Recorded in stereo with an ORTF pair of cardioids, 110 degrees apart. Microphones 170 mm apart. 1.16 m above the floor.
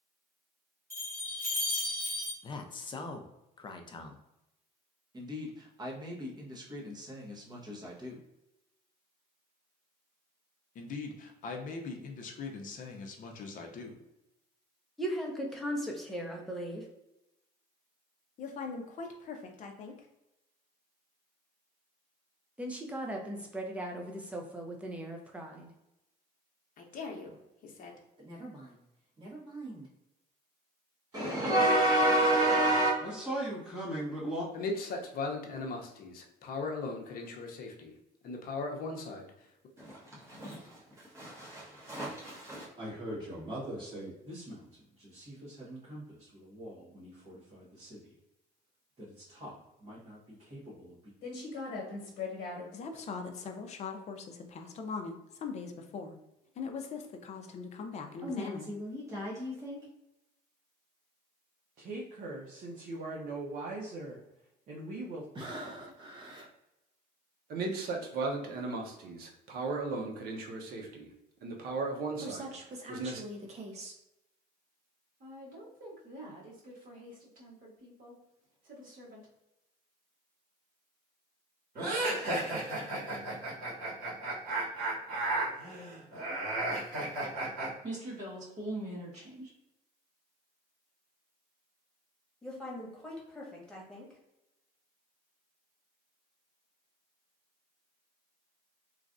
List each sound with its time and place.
0.9 s a bell: 15° right, 1.8 m
2.4 s a man speaking: 30° left, 0.5 m
5.1 s a man speaking: 25° right, 1.0 m
10.8 s a man speaking: 50° left, 0.6 m
15.0 s a woman speaking: straight ahead, 0.8 m
18.4 s a woman speaking: 50° left, 0.5 m
22.6 s a woman speaking: 5° right, 0.6 m
26.8 s a woman speaking: 50° left, 0.9 m
28.2 s a woman speaking: 25° right, 1.5 m
31.1 s a bell: 20° right, 1.3 m
33.0 s a man speaking: 5° right, 1.7 m
34.5 s a man speaking: 65° left, 0.7 m
39.8 s a zipper: 15° right, 1.2 m
42.8 s a man speaking: 25° right, 1.8 m
44.2 s a man speaking: 35° right, 1.2 m
51.2 s a woman speaking: 65° left, 1.1 m
52.7 s a woman speaking: 45° left, 0.5 m
58.2 s a woman speaking: 15° right, 1.2 m
61.8 s a woman speaking: 55° right, 0.7 m
65.3 s breathing: 30° right, 0.8 m
67.5 s a man speaking: 65° right, 0.8 m
72.2 s a woman speaking: 40° right, 0.7 m
75.2 s a woman speaking: 55° right, 1.7 m
81.8 s laughter: 65° right, 1.9 m
87.8 s a woman speaking: 45° right, 1.6 m
92.4 s a woman speaking: 5° left, 1.4 m